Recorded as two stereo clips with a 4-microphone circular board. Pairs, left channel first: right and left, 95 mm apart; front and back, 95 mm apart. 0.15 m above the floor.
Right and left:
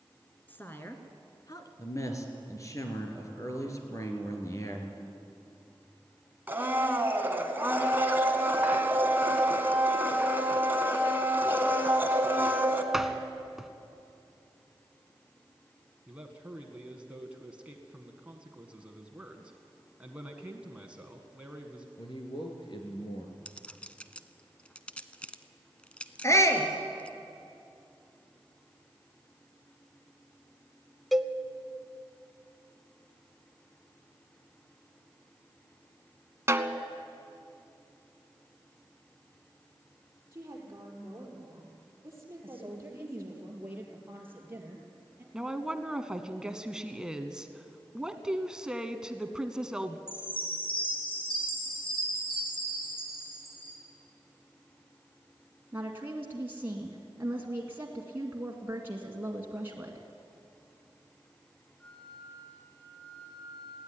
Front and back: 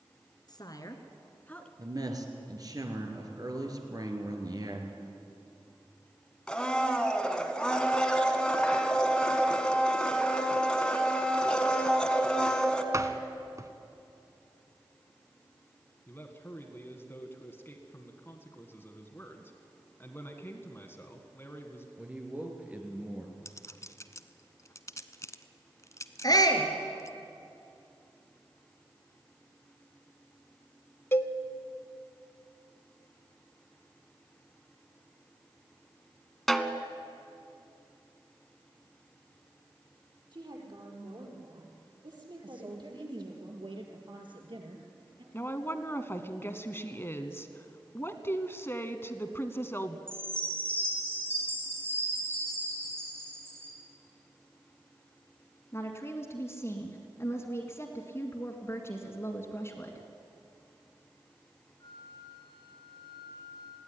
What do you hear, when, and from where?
0.5 s a woman speaking: 25° right, 2 m; by 1.7 s 75° right, 1.8 m
1.8 s a man speaking: 140° right, 3 m
6.5 s a blender: 70° left, 1.7 m
12.9 s a door slam: 175° left, 1.1 m
16.1 s a man speaking: 30° left, 1.7 m
22.0 s a man speaking: 105° right, 3 m
23.4 s a clink: 25° right, 0.8 m
26.2 s a shout: 40° right, 2.5 m
31.1 s a cowbell: straight ahead, 0.7 m
36.5 s a snare drum: 85° left, 0.9 m
40.3 s a woman speaking: 150° left, 5 m
42.4 s a woman speaking: 155° left, 3.5 m
45.3 s a woman speaking: 15° left, 1.1 m
50.1 s a chime: 115° right, 5 m
55.7 s a woman speaking: 40° left, 1.9 m
61.8 s a flute: 15° right, 2.5 m